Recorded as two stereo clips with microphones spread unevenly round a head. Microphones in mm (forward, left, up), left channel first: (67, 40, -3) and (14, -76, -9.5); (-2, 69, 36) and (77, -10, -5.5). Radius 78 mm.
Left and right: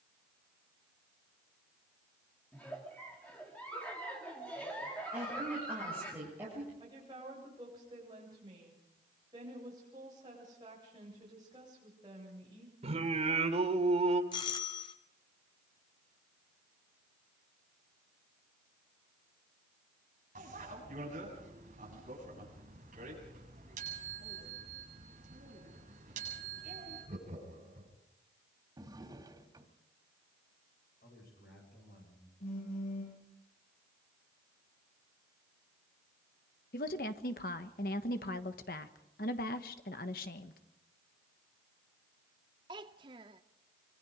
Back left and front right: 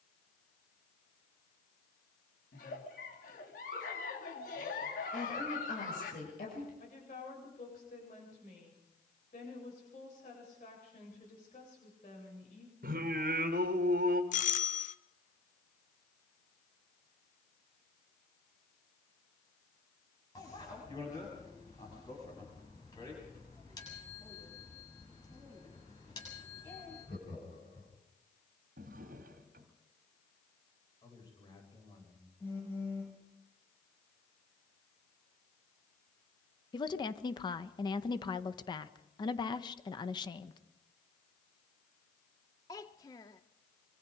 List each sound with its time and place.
2.5 s a giggle: 145° left, 3 m
5.1 s a woman speaking: 165° left, 7 m
6.8 s a woman speaking: straight behind, 8 m
12.8 s singing: 85° right, 2 m
14.3 s a doorbell: 125° left, 0.9 m
20.4 s a bicycle bell: 165° right, 8 m
27.1 s laughter: 165° right, 7.5 m
28.8 s a drawer: 55° right, 2.5 m
31.0 s a man speaking: 85° left, 9 m
32.4 s a phone buzzing: 65° left, 10 m
36.7 s a woman speaking: 90° left, 1.4 m
42.7 s a child speaking: 175° right, 0.8 m